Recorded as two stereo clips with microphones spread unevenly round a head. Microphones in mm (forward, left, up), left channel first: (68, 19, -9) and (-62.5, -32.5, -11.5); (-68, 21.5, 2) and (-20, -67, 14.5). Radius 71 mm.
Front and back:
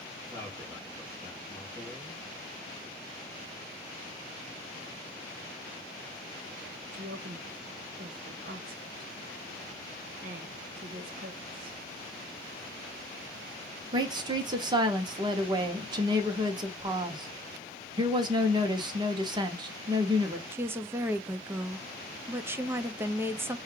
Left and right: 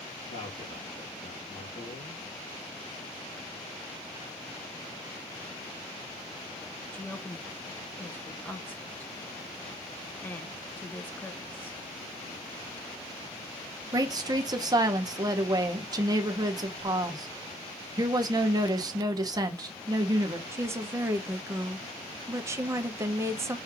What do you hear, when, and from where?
0.3 s a man speaking: 105° left, 3 m
6.9 s a woman speaking: 165° right, 1.2 m
13.9 s a woman speaking: 100° right, 0.9 m
20.5 s a woman speaking: 90° right, 0.5 m